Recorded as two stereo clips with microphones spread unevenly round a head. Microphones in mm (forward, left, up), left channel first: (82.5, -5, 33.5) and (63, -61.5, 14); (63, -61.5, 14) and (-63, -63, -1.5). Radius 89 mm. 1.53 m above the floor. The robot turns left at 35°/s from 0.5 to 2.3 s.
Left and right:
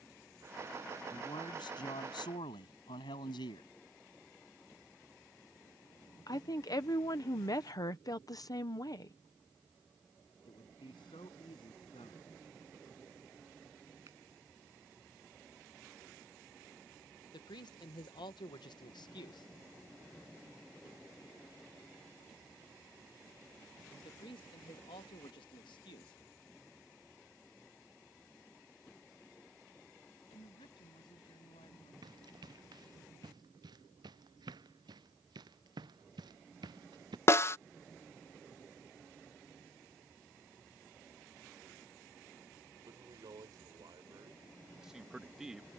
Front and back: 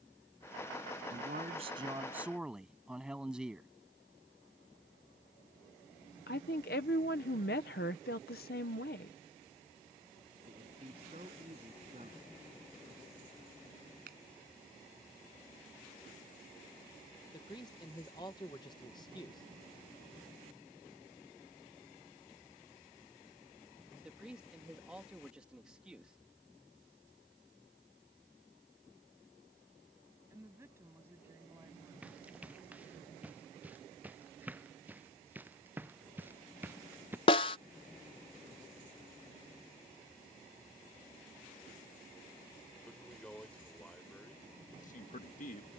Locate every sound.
1.1 s a man speaking: 135° left; by 3.7 s 95° left
6.3 s a woman speaking: 40° left
10.4 s a man speaking: 120° left
14.1 s a finger snap: straight behind
17.3 s a man speaking: 70° left
24.0 s a man speaking: 95° left
30.3 s a woman speaking: 100° left
32.0 s running footsteps: 100° right; by 37.2 s 105° right
37.3 s a snare drum: 50° left
42.9 s a man speaking: 80° right
44.8 s a man speaking: 25° right